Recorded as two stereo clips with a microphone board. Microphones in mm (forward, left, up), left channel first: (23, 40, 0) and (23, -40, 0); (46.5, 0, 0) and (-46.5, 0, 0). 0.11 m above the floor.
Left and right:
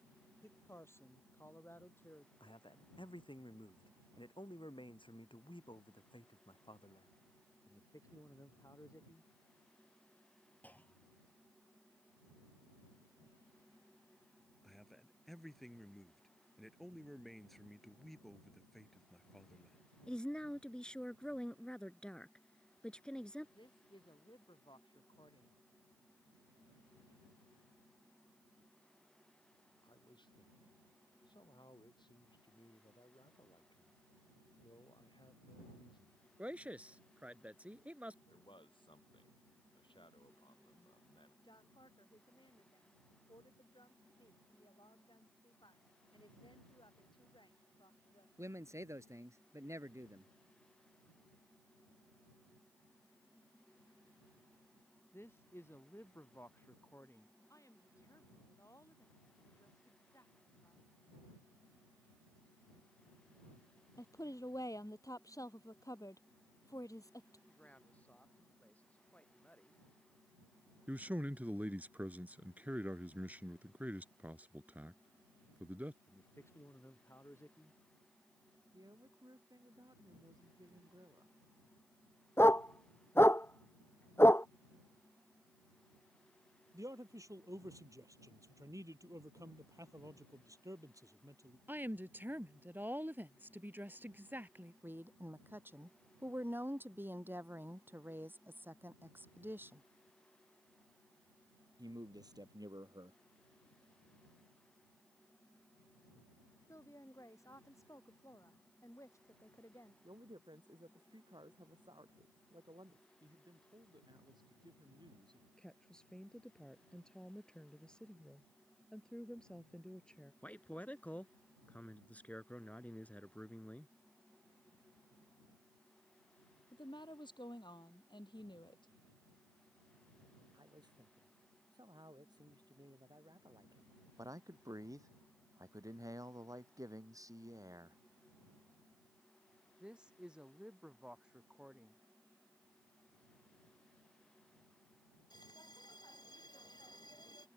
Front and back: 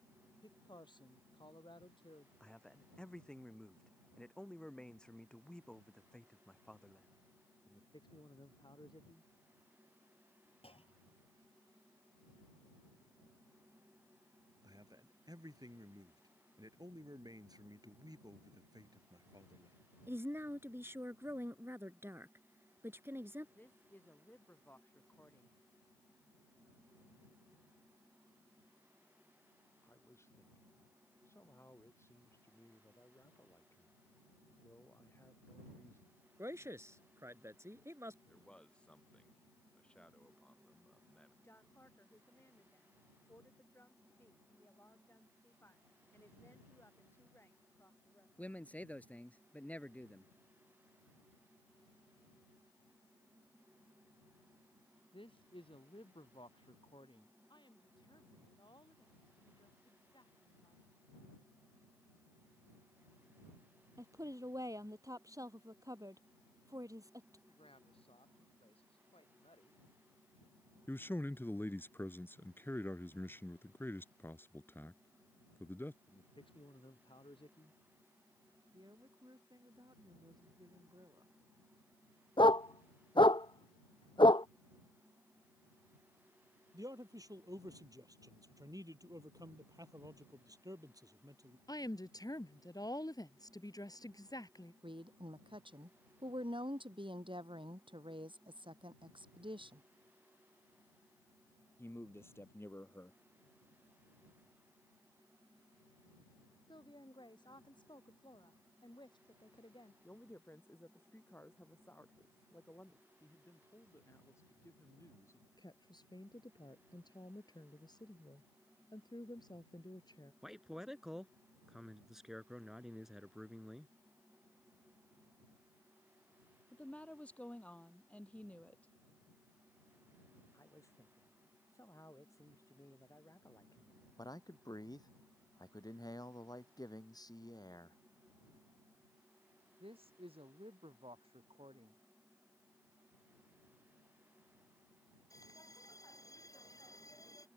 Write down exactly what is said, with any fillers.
Kit Carson, Colorado Territory. I have had everything removed, and it only remains for me to weep over the fate of my fatherland. Can you fix me one of those powders, Ippy? I have had everything removed, and it only remains for me to weep over the fate of my fatherland. It is now, to be sure, growing rather dark, but you can exempt. This is a LibriVox recording. I was thinking, somehow it seems to me that I rather like him, though I have no reason. Gracious, cried Betsy, it must... There was something, a shadow upon them, a menace. John Parker, who commanded them, ordered the drums to beat and the alarm guns to fire, and his men drew up in two ranks across the road. Women say those things, but never do them. This is a LibriVox recording. I am determined that all of them will dress exactly like. I've put it away on the top shelf of the cupboard, for it is a... The ground is soft and the place is quite muddy. He was shown into the lady's presence and carried out his mission with the greatest possible tact. For the death... Can you fix me one of those powders, Ippy? The only queer thing about him wasn't his umbrella. The artificial oversuggestions which are needed to overcome the pathological disturbances of mental... I am determined at all events to be dressed exactly... Reed and McCutcheon, who were known to be endeavoring to raise a second expedition. He moved a step nearer her. Sylvia and Grace often spoke of Flora, and wished that they could again. The only difference is that the streetcars have a sour taste, like a lemon. We had been told that Alice could give him news. Ketch was fain to depart, and Tom returned to the sitting room, and threw himself into a chair. Quite poetical, commented the Scarecrow, nodding his head approvingly. But the matter was going on, and he knew it. I was thinking, somehow it seems to me that I rather like him. But I could breathe. I could inhale the life-giving sea air. This is a LibriVox recording.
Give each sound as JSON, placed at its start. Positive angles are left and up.
{"t": 0.4, "sound": "a woman speaking", "azimuth_deg": 35}
{"t": 2.4, "sound": "a man speaking", "azimuth_deg": 80}
{"t": 7.7, "sound": "a man speaking", "azimuth_deg": 40}
{"t": 10.6, "sound": "a clunk", "azimuth_deg": 20}
{"t": 14.6, "sound": "a man speaking", "azimuth_deg": 175}
{"t": 20.1, "sound": "a woman speaking", "azimuth_deg": 155}
{"t": 23.6, "sound": "a man speaking", "azimuth_deg": 70}
{"t": 29.8, "sound": "a man speaking", "azimuth_deg": 65}
{"t": 36.4, "sound": "a man speaking", "azimuth_deg": -150}
{"t": 38.3, "sound": "a man speaking", "azimuth_deg": 80}
{"t": 41.4, "sound": "a woman speaking", "azimuth_deg": 65}
{"t": 48.4, "sound": "a man speaking", "azimuth_deg": -65}
{"t": 55.1, "sound": "a man speaking", "azimuth_deg": 25}
{"t": 57.5, "sound": "a woman speaking", "azimuth_deg": 40}
{"t": 64.0, "sound": "a woman speaking", "azimuth_deg": 130}
{"t": 67.5, "sound": "a man speaking", "azimuth_deg": 15}
{"t": 70.9, "sound": "a man speaking", "azimuth_deg": -40}
{"t": 76.1, "sound": "a man speaking", "azimuth_deg": 30}
{"t": 78.7, "sound": "a woman speaking", "azimuth_deg": -135}
{"t": 82.4, "sound": "a dog barking", "azimuth_deg": 30}
{"t": 86.7, "sound": "a man speaking", "azimuth_deg": -135}
{"t": 91.7, "sound": "a woman speaking", "azimuth_deg": -30}
{"t": 94.8, "sound": "a woman speaking", "azimuth_deg": -155}
{"t": 101.8, "sound": "a man speaking", "azimuth_deg": -60}
{"t": 106.7, "sound": "a woman speaking", "azimuth_deg": 40}
{"t": 110.0, "sound": "a woman speaking", "azimuth_deg": -65}
{"t": 113.2, "sound": "a man speaking", "azimuth_deg": -60}
{"t": 115.6, "sound": "a woman speaking", "azimuth_deg": 10}
{"t": 120.4, "sound": "a man speaking", "azimuth_deg": 105}
{"t": 126.7, "sound": "a woman speaking", "azimuth_deg": 75}
{"t": 130.5, "sound": "a man speaking", "azimuth_deg": -55}
{"t": 134.2, "sound": "a man speaking", "azimuth_deg": -45}
{"t": 139.8, "sound": "a man speaking", "azimuth_deg": -170}
{"t": 145.3, "sound": "a bell", "azimuth_deg": 55}